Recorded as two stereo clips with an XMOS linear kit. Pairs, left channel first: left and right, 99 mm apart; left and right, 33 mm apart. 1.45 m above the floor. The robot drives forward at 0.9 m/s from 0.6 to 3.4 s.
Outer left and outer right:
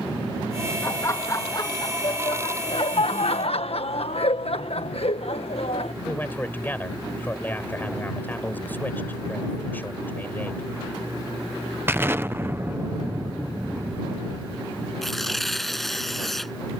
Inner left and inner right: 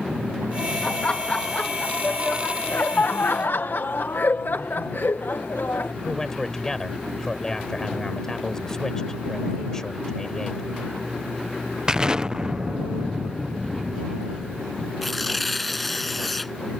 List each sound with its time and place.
0.8 s laughter: 30° left (ahead or behind); by 5.9 s 80° left
6.0 s a man speaking: 20° left (ahead or behind)
11.9 s an explosion: 20° right (ahead or behind)
15.0 s tearing paper: centre (ahead or behind)